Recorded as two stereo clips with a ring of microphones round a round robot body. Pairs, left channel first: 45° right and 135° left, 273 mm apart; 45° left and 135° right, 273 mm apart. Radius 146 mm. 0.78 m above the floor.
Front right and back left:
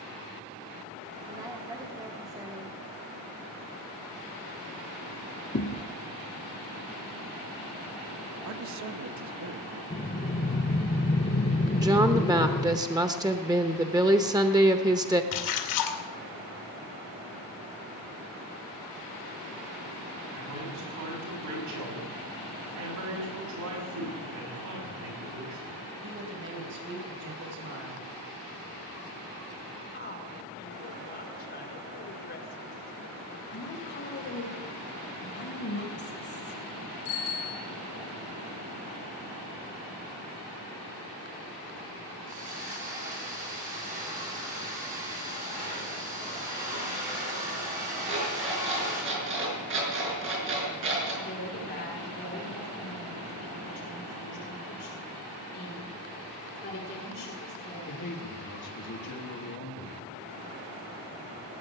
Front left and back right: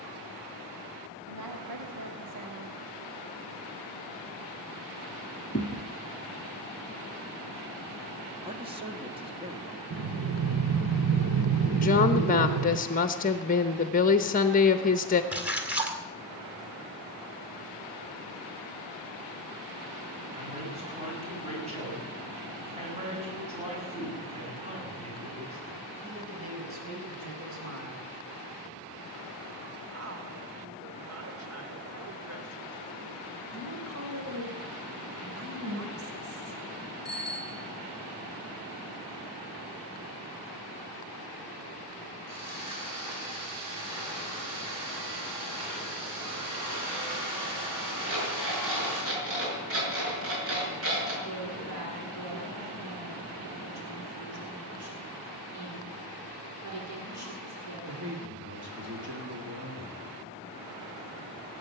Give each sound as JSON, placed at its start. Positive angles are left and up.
{"t": 1.3, "sound": "a woman speaking", "azimuth_deg": -150, "distance_m": 1.5}
{"t": 5.5, "sound": "a thud", "azimuth_deg": -10, "distance_m": 0.7}
{"t": 8.4, "sound": "a man speaking", "azimuth_deg": 155, "distance_m": 1.3}
{"t": 9.9, "sound": "breathing", "azimuth_deg": -110, "distance_m": 0.7}
{"t": 11.8, "sound": "a woman speaking", "azimuth_deg": 70, "distance_m": 0.9}
{"t": 15.3, "sound": "a splash", "azimuth_deg": -50, "distance_m": 2.0}
{"t": 20.3, "sound": "a man speaking", "azimuth_deg": 155, "distance_m": 6.5}
{"t": 26.0, "sound": "a man speaking", "azimuth_deg": -175, "distance_m": 4.0}
{"t": 29.9, "sound": "a woman speaking", "azimuth_deg": -100, "distance_m": 2.5}
{"t": 33.5, "sound": "a woman speaking", "azimuth_deg": -95, "distance_m": 4.0}
{"t": 37.0, "sound": "a bicycle bell", "azimuth_deg": -60, "distance_m": 4.0}
{"t": 42.3, "sound": "sawing", "azimuth_deg": -165, "distance_m": 5.5}
{"t": 48.0, "sound": "an alarm clock", "azimuth_deg": -175, "distance_m": 5.5}
{"t": 51.2, "sound": "a woman speaking", "azimuth_deg": -105, "distance_m": 8.5}
{"t": 57.9, "sound": "a man speaking", "azimuth_deg": -90, "distance_m": 2.5}